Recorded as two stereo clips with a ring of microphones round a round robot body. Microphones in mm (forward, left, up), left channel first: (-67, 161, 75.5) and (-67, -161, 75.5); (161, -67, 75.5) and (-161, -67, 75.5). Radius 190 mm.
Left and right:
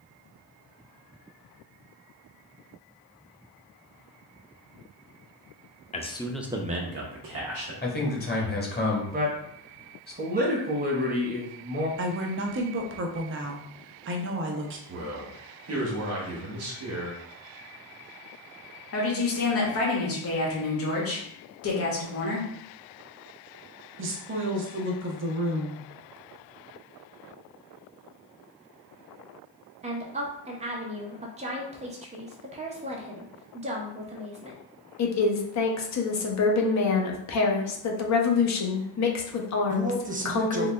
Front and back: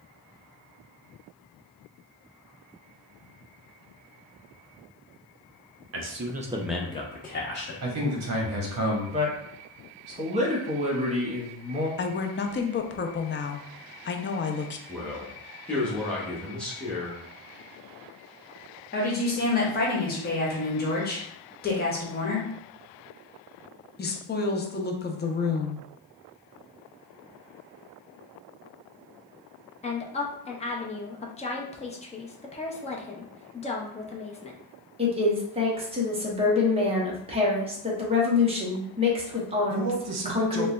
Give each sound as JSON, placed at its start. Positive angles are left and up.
{"t": 5.9, "sound": "a man speaking", "azimuth_deg": 155, "distance_m": 0.8}
{"t": 7.8, "sound": "a man speaking", "azimuth_deg": 150, "distance_m": 1.4}
{"t": 9.1, "sound": "a man speaking", "azimuth_deg": -125, "distance_m": 1.2}
{"t": 12.0, "sound": "a woman speaking", "azimuth_deg": -50, "distance_m": 0.6}
{"t": 14.9, "sound": "a man speaking", "azimuth_deg": -85, "distance_m": 1.1}
{"t": 18.9, "sound": "a woman speaking", "azimuth_deg": 55, "distance_m": 1.1}
{"t": 24.0, "sound": "a woman speaking", "azimuth_deg": -50, "distance_m": 0.8}
{"t": 29.8, "sound": "a woman speaking", "azimuth_deg": -45, "distance_m": 0.7}
{"t": 35.0, "sound": "a woman speaking", "azimuth_deg": 110, "distance_m": 0.9}
{"t": 39.7, "sound": "a man speaking", "azimuth_deg": -155, "distance_m": 0.9}